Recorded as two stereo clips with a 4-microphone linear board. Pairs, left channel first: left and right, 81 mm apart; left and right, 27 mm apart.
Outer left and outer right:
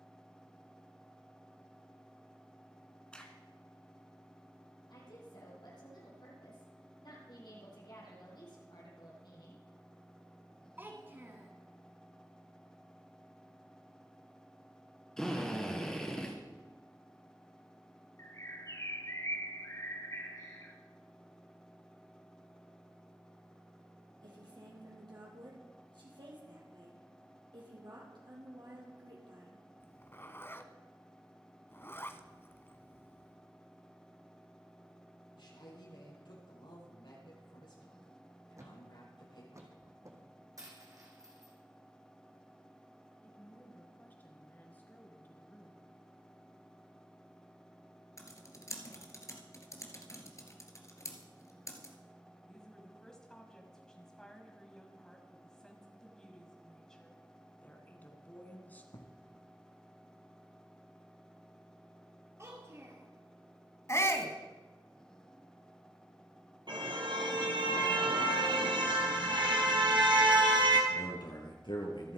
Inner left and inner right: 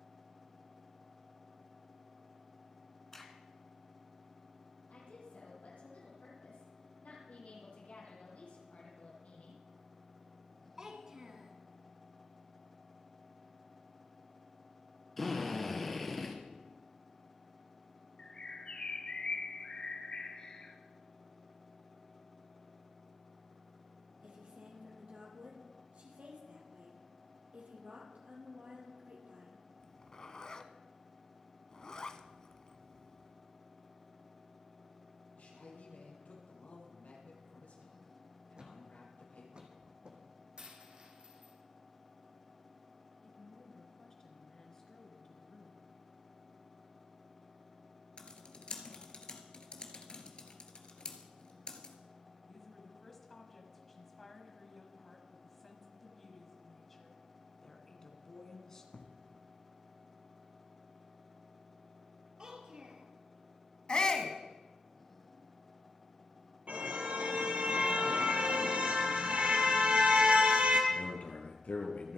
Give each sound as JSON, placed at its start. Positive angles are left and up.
{"t": 3.1, "sound": "a crack", "side_deg": 10, "distance_m": 1.8}
{"t": 4.9, "sound": "a woman speaking", "side_deg": 60, "distance_m": 8.0}
{"t": 10.8, "sound": "a child speaking", "side_deg": -25, "distance_m": 1.7}
{"t": 15.2, "sound": "a drill", "side_deg": 5, "distance_m": 3.0}
{"t": 18.2, "sound": "a bird", "side_deg": 40, "distance_m": 2.5}
{"t": 24.2, "sound": "a woman speaking", "side_deg": -65, "distance_m": 5.5}
{"t": 29.8, "sound": "a zipper", "side_deg": 30, "distance_m": 1.0}
{"t": 35.4, "sound": "a man speaking", "side_deg": 75, "distance_m": 7.5}
{"t": 38.6, "sound": "a thud", "side_deg": -40, "distance_m": 3.0}
{"t": 40.6, "sound": "a dropped coin", "side_deg": -45, "distance_m": 4.0}
{"t": 43.2, "sound": "a woman speaking", "side_deg": 20, "distance_m": 3.0}
{"t": 48.2, "sound": "typing on a keyboard", "side_deg": 40, "distance_m": 2.0}
{"t": 52.5, "sound": "a woman speaking", "side_deg": 10, "distance_m": 1.5}
{"t": 57.6, "sound": "a woman speaking", "side_deg": 20, "distance_m": 2.5}
{"t": 58.9, "sound": "an explosion", "side_deg": 70, "distance_m": 2.5}
{"t": 62.4, "sound": "a child speaking", "side_deg": -35, "distance_m": 3.0}
{"t": 63.9, "sound": "a shout", "side_deg": 35, "distance_m": 1.8}
{"t": 66.7, "sound": "a car horn", "side_deg": -70, "distance_m": 3.0}
{"t": 70.9, "sound": "a man speaking", "side_deg": 75, "distance_m": 4.0}